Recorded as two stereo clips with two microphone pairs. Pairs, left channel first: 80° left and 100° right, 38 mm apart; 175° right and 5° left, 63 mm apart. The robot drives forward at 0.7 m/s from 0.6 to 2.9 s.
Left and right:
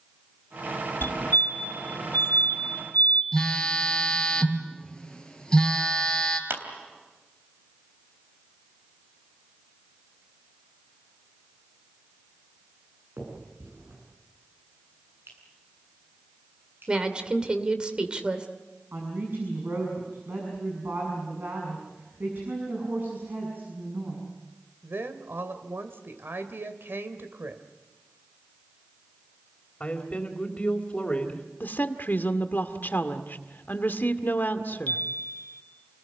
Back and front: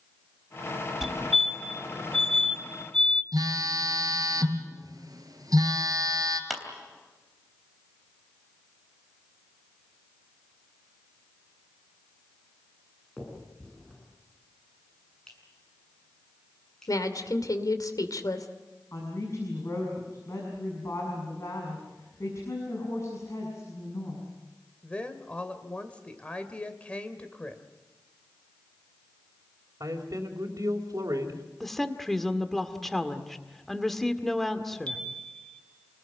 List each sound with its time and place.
1.0 s a fire alarm: 90° left, 5.5 m; by 3.2 s 105° left, 5.5 m
3.3 s a phone buzzing: 5° left, 2 m
6.5 s a clap: 85° right, 3 m
13.2 s a finger snap: 95° right, 8 m
16.9 s a woman speaking: 165° right, 2.5 m
18.9 s a woman speaking: 130° right, 6.5 m
24.8 s a woman speaking: 105° right, 2 m
29.8 s a man speaking: 15° left, 3 m
31.6 s a woman speaking: 100° left, 1.9 m
34.9 s a chime: 115° left, 1.0 m